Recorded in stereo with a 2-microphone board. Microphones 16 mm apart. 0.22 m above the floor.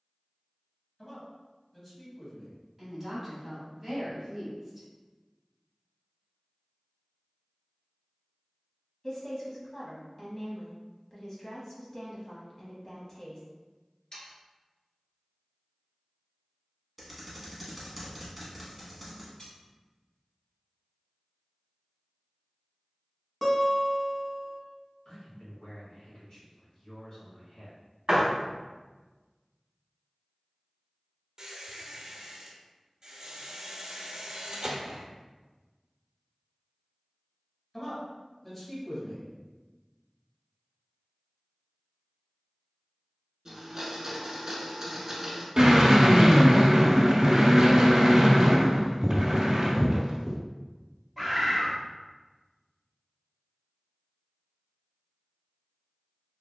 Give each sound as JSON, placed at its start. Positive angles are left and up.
{"t": 1.0, "sound": "a man speaking", "side_deg": 15, "distance_m": 1.1}
{"t": 2.8, "sound": "a woman speaking", "side_deg": -15, "distance_m": 1.7}
{"t": 9.0, "sound": "a woman speaking", "side_deg": 25, "distance_m": 1.1}
{"t": 14.1, "sound": "sawing", "side_deg": 65, "distance_m": 1.2}
{"t": 17.0, "sound": "typing on a keyboard", "side_deg": 0, "distance_m": 0.9}
{"t": 19.4, "sound": "cutlery clinking", "side_deg": 55, "distance_m": 1.8}
{"t": 23.4, "sound": "a guitar", "side_deg": 10, "distance_m": 0.9}
{"t": 25.1, "sound": "a man speaking", "side_deg": 50, "distance_m": 1.9}
{"t": 28.1, "sound": "a door slam", "side_deg": -35, "distance_m": 0.9}
{"t": 31.4, "sound": "a squeak", "side_deg": -50, "distance_m": 0.6}
{"t": 37.7, "sound": "a man speaking", "side_deg": 10, "distance_m": 1.0}
{"t": 43.5, "sound": "a blender", "side_deg": -30, "distance_m": 0.8}
{"t": 45.6, "sound": "a drill", "side_deg": -50, "distance_m": 0.7}
{"t": 51.2, "sound": "a bird", "side_deg": 0, "distance_m": 1.6}